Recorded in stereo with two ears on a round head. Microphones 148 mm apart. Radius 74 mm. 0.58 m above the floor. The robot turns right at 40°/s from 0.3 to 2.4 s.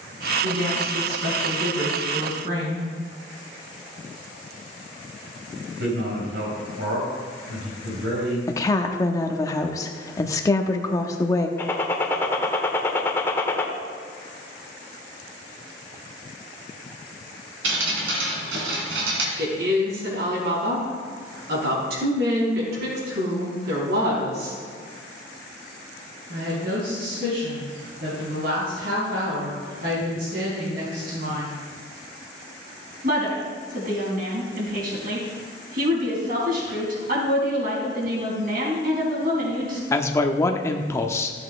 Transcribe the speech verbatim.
We dance with special vigor to refrain. Did not help far, and he could very... A cat ran out of a house and scampered across the way. It is an Alibaba about two men betwixt whom there was. I had no suspicion that for the last half hour I had been standing next to mine. Mother, said the young man impatiently, he would be a selfish brute, unworthy alike of the name of man and of the woman who'd... As by one impulse,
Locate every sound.
0.4 s a woman speaking: 110° right, 6 m; by 2.9 s 30° right, 6 m
5.8 s a man speaking: 70° right (ahead or behind), 4 m
8.5 s a woman speaking: 20° left (ahead or behind), 1.0 m
11.6 s a gunshot: 15° left (ahead or behind), 1.2 m
17.6 s dripping: 85° right, 3 m
19.4 s a woman speaking: 70° right (ahead or behind), 5.5 m
26.3 s a woman speaking: 60° right (ahead or behind), 5 m
33.0 s a woman speaking: 55° right (ahead or behind), 5 m
39.9 s a man speaking: 15° left (ahead or behind), 1.0 m